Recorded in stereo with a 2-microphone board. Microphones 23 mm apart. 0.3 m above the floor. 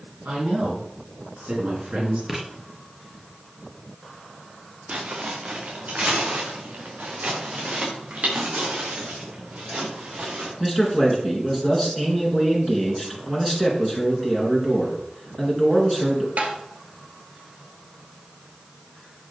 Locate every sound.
0.2 s a woman speaking: 65° right (ahead or behind), 3 m; by 2.2 s 55° right (ahead or behind), 4.5 m
2.3 s writing: 15° right (ahead or behind), 1.7 m
4.9 s footsteps: 60° right (ahead or behind), 2.5 m; by 10.5 s 65° right (ahead or behind), 6.5 m
10.6 s a man speaking: 5° right (ahead or behind), 4 m
16.4 s tapping: 80° right, 1.7 m